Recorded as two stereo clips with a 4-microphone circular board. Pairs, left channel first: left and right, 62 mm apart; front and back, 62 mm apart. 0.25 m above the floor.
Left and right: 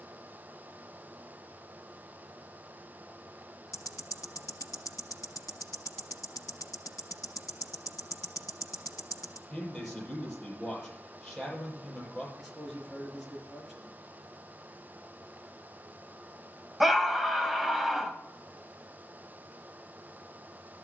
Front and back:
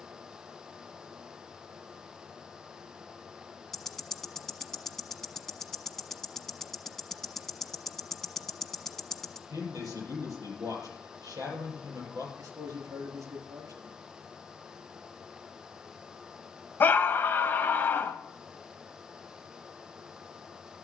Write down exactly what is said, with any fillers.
Him they sedulously watched, shadowing him across. I suppose you've heard of his good fortune.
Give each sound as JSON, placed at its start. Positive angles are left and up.
{"t": 3.7, "sound": "ticking", "azimuth_deg": 85, "distance_m": 0.8}
{"t": 9.5, "sound": "a man speaking", "azimuth_deg": 175, "distance_m": 6.5}
{"t": 12.4, "sound": "a man speaking", "azimuth_deg": -175, "distance_m": 4.0}
{"t": 16.8, "sound": "a scream", "azimuth_deg": -5, "distance_m": 1.2}